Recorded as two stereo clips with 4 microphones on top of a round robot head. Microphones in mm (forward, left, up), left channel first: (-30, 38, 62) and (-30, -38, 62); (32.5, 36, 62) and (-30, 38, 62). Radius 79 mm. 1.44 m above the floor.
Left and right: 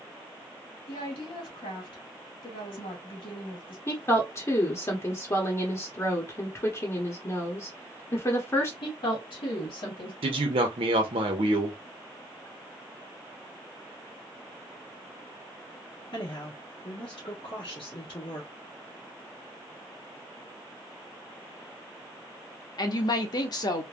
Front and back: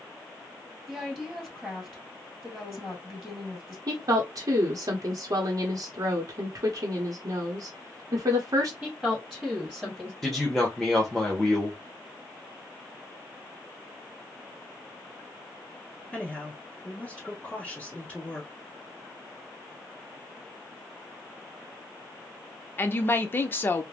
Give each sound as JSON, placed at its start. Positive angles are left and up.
{"t": 0.9, "sound": "a woman speaking", "azimuth_deg": 90, "distance_m": 1.7}
{"t": 3.9, "sound": "a woman speaking", "azimuth_deg": 145, "distance_m": 0.8}
{"t": 8.8, "sound": "a woman speaking", "azimuth_deg": 105, "distance_m": 1.3}
{"t": 10.2, "sound": "a man speaking", "azimuth_deg": -90, "distance_m": 0.7}
{"t": 16.1, "sound": "a woman speaking", "azimuth_deg": 75, "distance_m": 1.3}
{"t": 22.8, "sound": "a woman speaking", "azimuth_deg": 55, "distance_m": 0.7}